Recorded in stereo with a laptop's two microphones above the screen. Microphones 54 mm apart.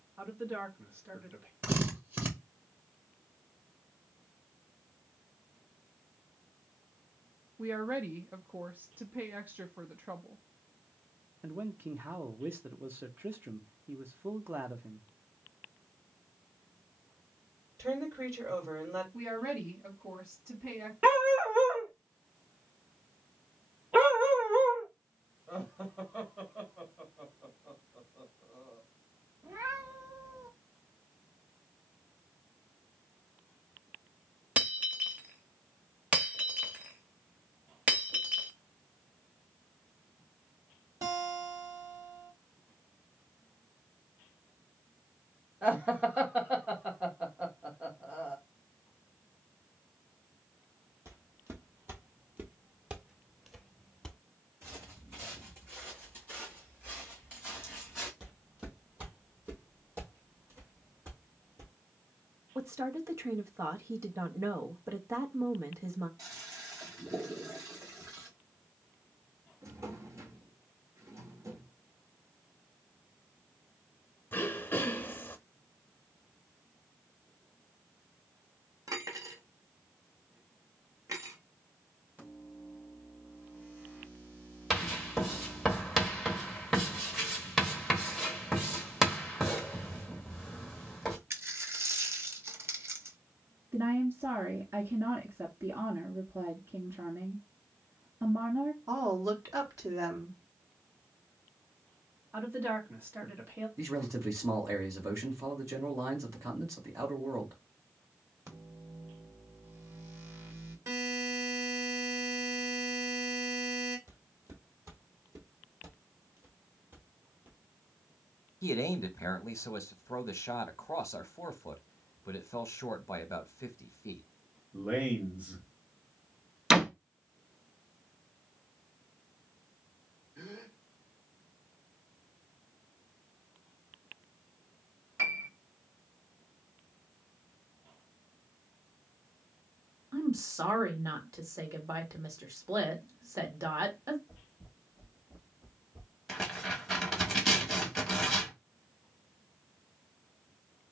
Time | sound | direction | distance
0.2 | a woman speaking | 40° right (ahead or behind) | 1.2 m
1.6 | a drill | 40° right (ahead or behind) | 1.1 m
7.6 | a woman speaking | 30° right (ahead or behind) | 0.5 m
11.4 | a man speaking | 40° right (ahead or behind) | 0.7 m
17.8 | a woman speaking | 55° right (ahead or behind) | 3 m
19.1 | a woman speaking | 45° right (ahead or behind) | 2.5 m
21.0 | a dog barking | 25° right (ahead or behind) | 1.0 m
25.5 | laughter | 20° right (ahead or behind) | 2.5 m
29.4 | a cat meowing | 65° right (ahead or behind) | 1.1 m
34.6 | breaking glass | 25° right (ahead or behind) | 0.7 m
41.0 | a guitar | 85° right | 2 m
45.6 | laughter | 25° right (ahead or behind) | 1.3 m
51.0 | footsteps | 50° right (ahead or behind) | 1.5 m
54.6 | footsteps | 55° right (ahead or behind) | 3 m
58.2 | footsteps | 10° right (ahead or behind) | 2 m
62.5 | a woman speaking | 55° right (ahead or behind) | 0.8 m
66.2 | a toilet flushing | 80° right | 2.5 m
69.6 | a drawer | 65° right (ahead or behind) | 1.0 m
74.3 | throat clearing | 30° left (ahead or behind) | 0.8 m
78.9 | cutlery clinking | 75° right (ahead or behind) | 0.8 m
82.2 | a microwave | 25° right (ahead or behind) | 2 m
84.7 | writing | 5° right (ahead or behind) | 1.3 m
91.3 | a dropped coin | 50° right (ahead or behind) | 0.8 m
93.7 | a woman speaking | 45° right (ahead or behind) | 1.8 m
98.9 | a woman speaking | 75° right (ahead or behind) | 1.9 m
102.3 | a woman speaking | 40° right (ahead or behind) | 1.5 m
103.8 | a man speaking | 60° right (ahead or behind) | 1.8 m
108.5 | a microwave | 65° right (ahead or behind) | 1.9 m
110.9 | a buzzer | 60° right (ahead or behind) | 1.4 m
114.1 | footsteps | 55° right (ahead or behind) | 2 m
118.6 | a man speaking | 65° left (ahead or behind) | 0.7 m
124.7 | a man speaking | 20° right (ahead or behind) | 1.1 m
126.7 | a door slam | 10° right (ahead or behind) | 0.5 m
130.3 | a gasp | 50° right (ahead or behind) | 3 m
135.2 | a piano | 60° right (ahead or behind) | 1.8 m
140.1 | a woman speaking | 65° right (ahead or behind) | 1.3 m
144.3 | footsteps | 40° right (ahead or behind) | 2.5 m
146.3 | tearing paper | centre (ahead or behind) | 1.1 m